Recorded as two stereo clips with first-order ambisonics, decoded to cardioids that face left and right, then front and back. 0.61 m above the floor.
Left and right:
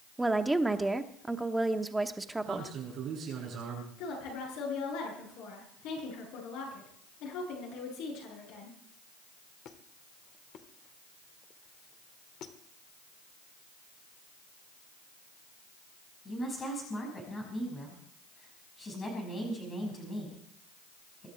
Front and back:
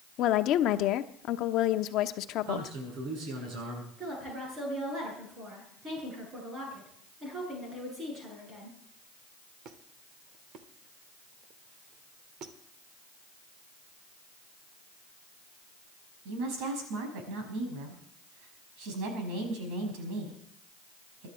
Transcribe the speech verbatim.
Well, I do, my dear. Uncle William's voice was troubled. Constance, with Lucy on his arm. Philip had brought Sylvia a letter from Flora, thanking her for the locket, and hoping that they would see each other again. You must ask Margaret, not me, Will. She's never named your name to me. It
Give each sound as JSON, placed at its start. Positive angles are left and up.
{"t": 0.2, "sound": "a woman speaking", "azimuth_deg": -10, "distance_m": 0.8}
{"t": 2.5, "sound": "a man speaking", "azimuth_deg": -150, "distance_m": 8.0}
{"t": 4.0, "sound": "a woman speaking", "azimuth_deg": 115, "distance_m": 8.5}
{"t": 9.7, "sound": "a squeak", "azimuth_deg": 140, "distance_m": 1.3}
{"t": 16.2, "sound": "a woman speaking", "azimuth_deg": 160, "distance_m": 5.0}